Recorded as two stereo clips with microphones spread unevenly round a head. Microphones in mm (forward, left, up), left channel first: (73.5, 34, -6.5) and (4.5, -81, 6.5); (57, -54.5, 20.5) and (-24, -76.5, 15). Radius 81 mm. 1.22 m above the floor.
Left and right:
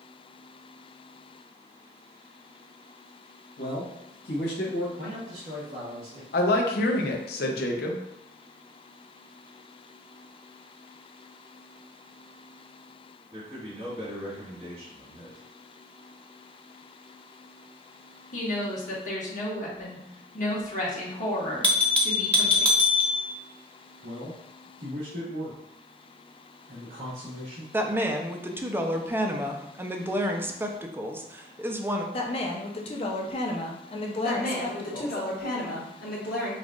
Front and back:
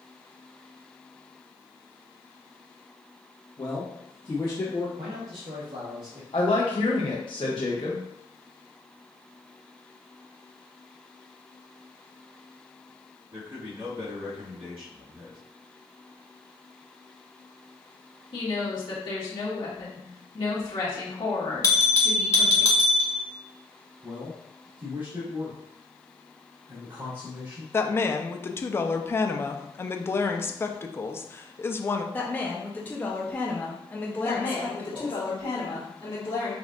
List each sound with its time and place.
3.6 s a man speaking: 80° left, 1.3 m
5.0 s a man speaking: 160° right, 1.1 m
6.3 s a woman speaking: 65° left, 0.7 m
13.3 s a man speaking: straight behind, 1.8 m
18.3 s a woman speaking: 45° left, 1.4 m
21.6 s a bell: 20° right, 1.2 m
24.0 s a man speaking: 135° right, 1.7 m
27.7 s a woman speaking: 45° right, 0.6 m
32.1 s a woman speaking: 85° left, 0.6 m
34.2 s a woman speaking: 60° left, 1.3 m